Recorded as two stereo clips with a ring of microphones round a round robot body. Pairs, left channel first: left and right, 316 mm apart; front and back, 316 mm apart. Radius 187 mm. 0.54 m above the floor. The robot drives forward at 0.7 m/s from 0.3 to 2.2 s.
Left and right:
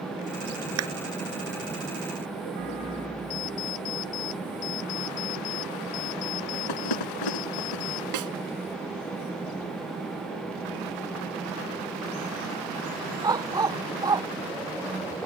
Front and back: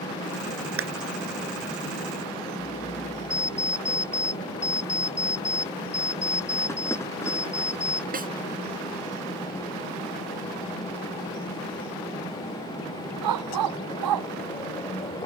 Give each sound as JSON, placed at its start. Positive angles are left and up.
{"t": 0.8, "sound": "a clap", "azimuth_deg": -130}
{"t": 3.3, "sound": "an alarm clock", "azimuth_deg": 85}
{"t": 8.1, "sound": "a snare drum", "azimuth_deg": -115}
{"t": 13.2, "sound": "a dog barking", "azimuth_deg": -170}